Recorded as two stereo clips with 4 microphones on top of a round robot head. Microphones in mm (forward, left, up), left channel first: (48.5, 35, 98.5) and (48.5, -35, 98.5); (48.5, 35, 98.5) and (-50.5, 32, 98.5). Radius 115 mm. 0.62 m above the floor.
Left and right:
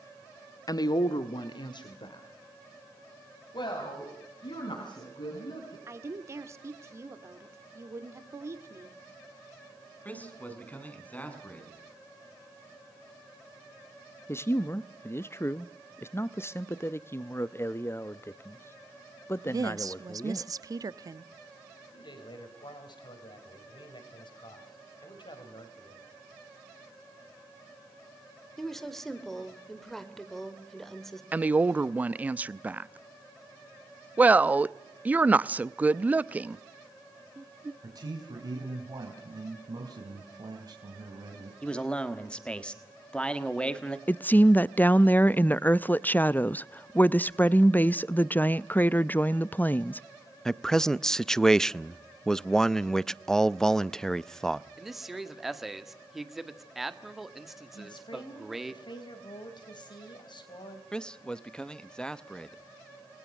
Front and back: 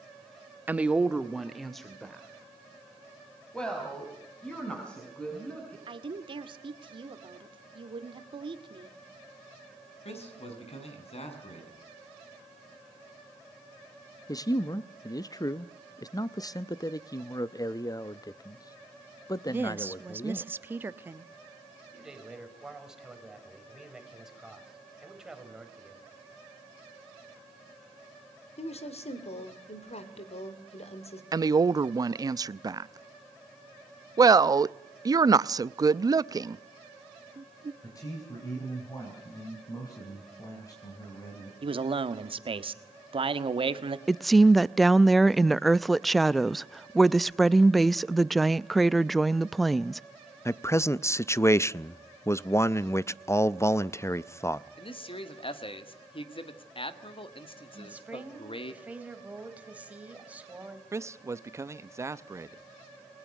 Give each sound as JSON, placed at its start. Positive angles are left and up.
{"t": 0.7, "sound": "a woman speaking", "azimuth_deg": 110, "distance_m": 0.8}
{"t": 5.9, "sound": "a woman speaking", "azimuth_deg": -140, "distance_m": 1.7}
{"t": 10.1, "sound": "a man speaking", "azimuth_deg": 20, "distance_m": 7.0}
{"t": 14.3, "sound": "a man speaking", "azimuth_deg": 45, "distance_m": 0.8}
{"t": 19.4, "sound": "a woman speaking", "azimuth_deg": -110, "distance_m": 0.9}
{"t": 21.9, "sound": "a man speaking", "azimuth_deg": 95, "distance_m": 5.0}
{"t": 28.6, "sound": "a woman speaking", "azimuth_deg": 5, "distance_m": 2.5}
{"t": 31.3, "sound": "a woman speaking", "azimuth_deg": -145, "distance_m": 0.7}
{"t": 37.8, "sound": "a man speaking", "azimuth_deg": -60, "distance_m": 4.0}
{"t": 41.6, "sound": "a man speaking", "azimuth_deg": 165, "distance_m": 1.7}
{"t": 44.1, "sound": "a woman speaking", "azimuth_deg": 90, "distance_m": 0.5}
{"t": 50.5, "sound": "a man speaking", "azimuth_deg": 15, "distance_m": 0.7}
{"t": 54.8, "sound": "a man speaking", "azimuth_deg": -5, "distance_m": 2.0}
{"t": 57.7, "sound": "a woman speaking", "azimuth_deg": 105, "distance_m": 3.5}
{"t": 60.9, "sound": "a man speaking", "azimuth_deg": 160, "distance_m": 1.0}